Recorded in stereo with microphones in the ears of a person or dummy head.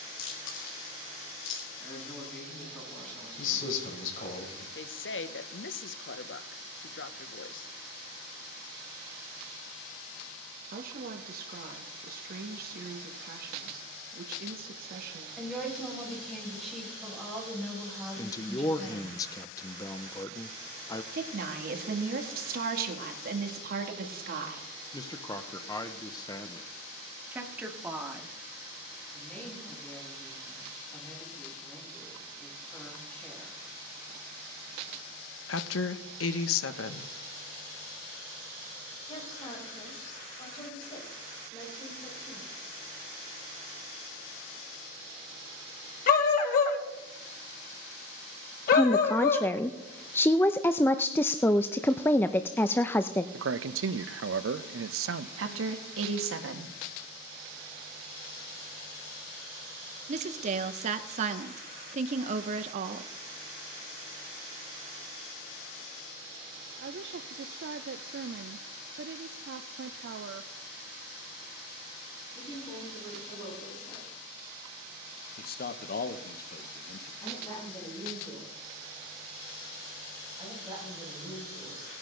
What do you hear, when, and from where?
0.2 s chewing: 60° left (ahead or behind), 3 m
1.8 s a man speaking: 5° left (ahead or behind), 9 m
3.4 s a man speaking: 50° left (ahead or behind), 5 m
4.8 s a woman speaking: 60° left (ahead or behind), 0.9 m
10.7 s a woman speaking: 55° right (ahead or behind), 1.6 m
15.4 s a woman speaking: centre (ahead or behind), 6 m
18.2 s a man speaking: 15° left (ahead or behind), 0.6 m
21.1 s a woman speaking: 60° right (ahead or behind), 2.5 m
24.9 s a man speaking: 15° left (ahead or behind), 0.9 m
27.3 s a woman speaking: 10° right (ahead or behind), 1.9 m
29.1 s a woman speaking: 10° left (ahead or behind), 8.5 m
35.5 s a woman speaking: 70° left (ahead or behind), 1.0 m
39.1 s a woman speaking: 30° left (ahead or behind), 5.5 m
46.1 s a dog barking: 50° left (ahead or behind), 1.7 m
48.7 s a woman speaking: 10° left (ahead or behind), 0.5 m
53.3 s a man speaking: 75° right (ahead or behind), 0.8 m
55.4 s a woman speaking: 80° right, 1.7 m
60.1 s a woman speaking: 45° right (ahead or behind), 0.8 m
66.8 s a woman speaking: 60° right (ahead or behind), 0.6 m
72.3 s a woman speaking: 25° left (ahead or behind), 9 m
75.4 s a man speaking: 50° left (ahead or behind), 0.9 m
77.2 s a woman speaking: 20° left (ahead or behind), 9 m
80.4 s a woman speaking: 25° right (ahead or behind), 8 m